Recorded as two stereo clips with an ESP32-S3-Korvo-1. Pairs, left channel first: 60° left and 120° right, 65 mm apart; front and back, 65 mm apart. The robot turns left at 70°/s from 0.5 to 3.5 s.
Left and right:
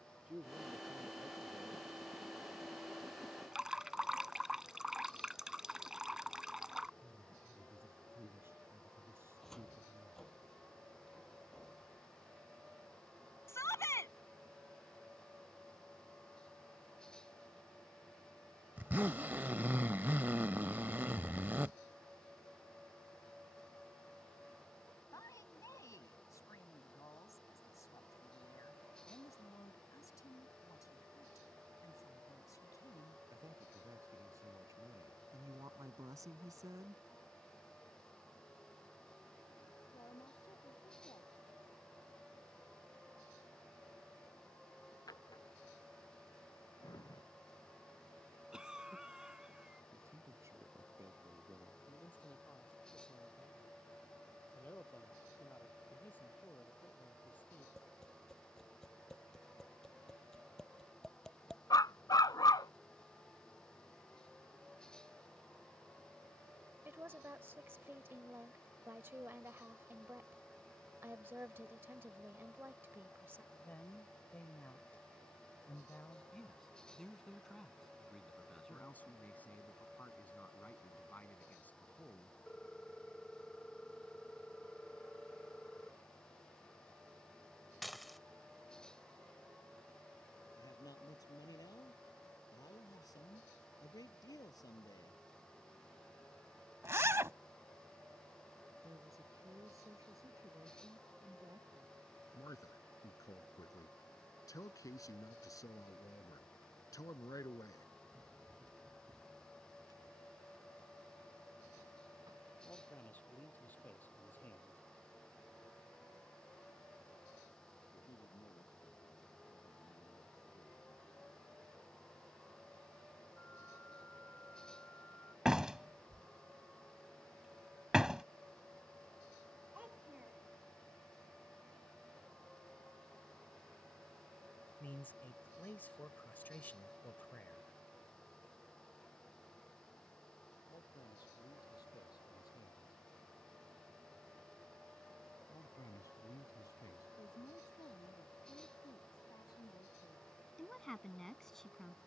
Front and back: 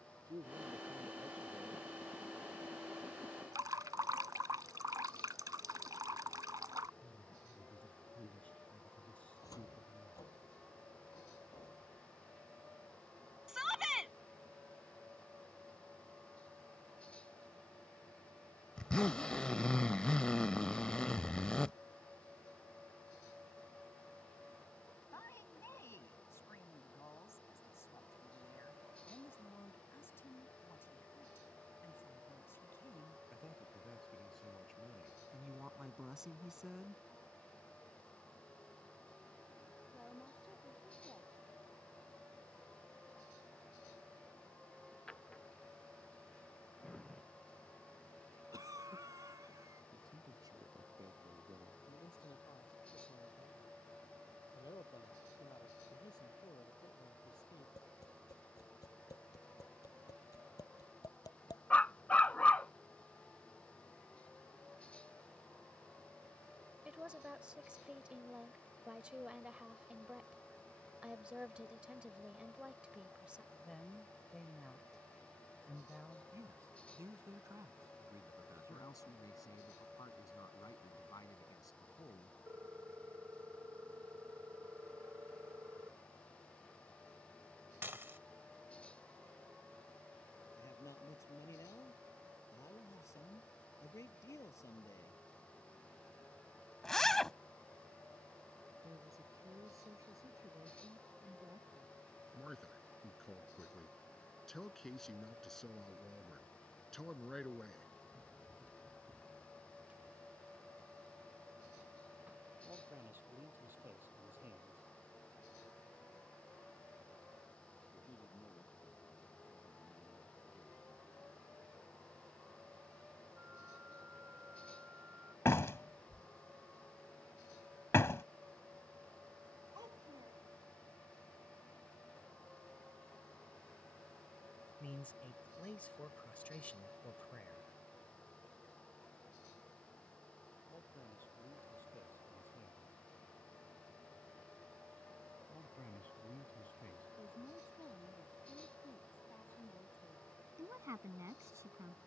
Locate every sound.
0.3 s a man speaking: 170° left; by 1.9 s 70° left
3.5 s dripping: 160° left
7.0 s a woman speaking: 70° right
9.2 s a cupboard door: 25° right
13.5 s a shout: 100° left
18.8 s a zipper: 70° right
25.1 s a woman speaking: 40° left
29.1 s a woman speaking: 45° left
33.3 s a man speaking: 85° right
35.3 s a woman speaking: 95° right
39.9 s a woman speaking: 90° left
45.1 s a drawer: 80° left
48.5 s a cough: 165° left
49.9 s a man speaking: 165° right
51.9 s a man speaking: straight ahead
57.8 s tapping: 20° right
61.7 s a dog barking: 70° left
66.8 s a woman speaking: 120° right
73.5 s a woman speaking: 90° left
76.3 s a man speaking: 145° left
78.7 s a man speaking: straight ahead
82.5 s a ringtone: 140° left
87.8 s dishes clattering: 150° left
90.6 s a man speaking: 40° left
96.8 s a zipper: 80° right
98.8 s a woman speaking: 150° right
102.3 s a man speaking: 85° left
108.1 s running footsteps: 105° right; by 112.4 s 115° right
112.7 s a man speaking: 125° left
117.9 s a man speaking: 70° left
123.3 s a flute: 120° left
125.5 s a door slam: 40° right
129.8 s a child speaking: 175° left
134.8 s a man speaking: 45° left
140.7 s a man speaking: 60° left
145.5 s a man speaking: 60° left
147.2 s a woman speaking: 60° left
150.6 s a woman speaking: 145° left